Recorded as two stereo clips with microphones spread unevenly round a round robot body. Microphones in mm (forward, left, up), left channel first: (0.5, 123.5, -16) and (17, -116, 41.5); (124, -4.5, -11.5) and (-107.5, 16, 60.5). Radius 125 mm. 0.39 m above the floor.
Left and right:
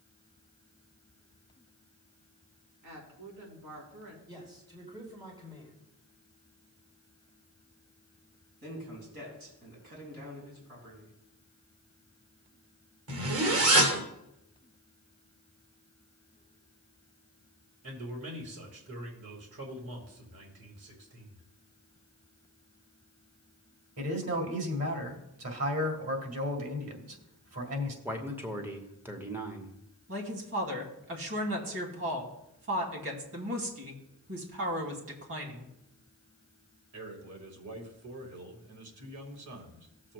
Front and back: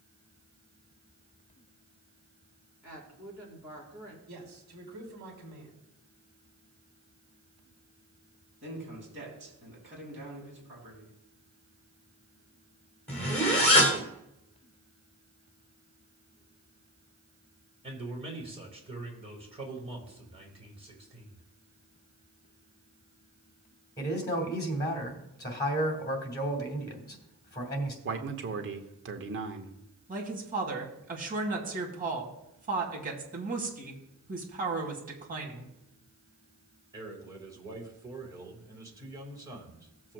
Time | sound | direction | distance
2.8 | a woman speaking | 100° right | 3.5 m
4.3 | a man speaking | 165° right | 3 m
8.6 | a man speaking | 140° right | 6 m
13.1 | a zipper | 70° right | 2 m
17.8 | a man speaking | 110° right | 2.5 m
24.0 | a man speaking | 65° right | 2.5 m
28.1 | a man speaking | 175° left | 1.1 m
30.1 | a woman speaking | 125° right | 2.5 m
36.9 | a man speaking | 100° right | 2.5 m